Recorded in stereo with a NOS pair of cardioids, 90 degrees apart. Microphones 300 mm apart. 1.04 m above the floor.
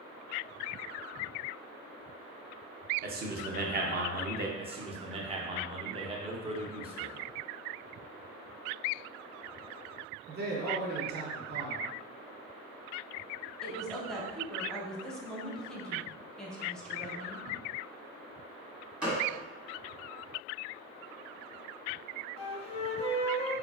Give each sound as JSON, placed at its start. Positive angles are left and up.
{"t": 3.0, "sound": "a man speaking", "azimuth_deg": -30, "distance_m": 0.6}
{"t": 4.6, "sound": "a man speaking", "azimuth_deg": -20, "distance_m": 0.6}
{"t": 10.3, "sound": "a man speaking", "azimuth_deg": -35, "distance_m": 0.7}
{"t": 13.6, "sound": "a woman speaking", "azimuth_deg": 0, "distance_m": 0.7}
{"t": 19.0, "sound": "a gunshot", "azimuth_deg": -5, "distance_m": 1.0}
{"t": 22.4, "sound": "a flute", "azimuth_deg": 20, "distance_m": 0.7}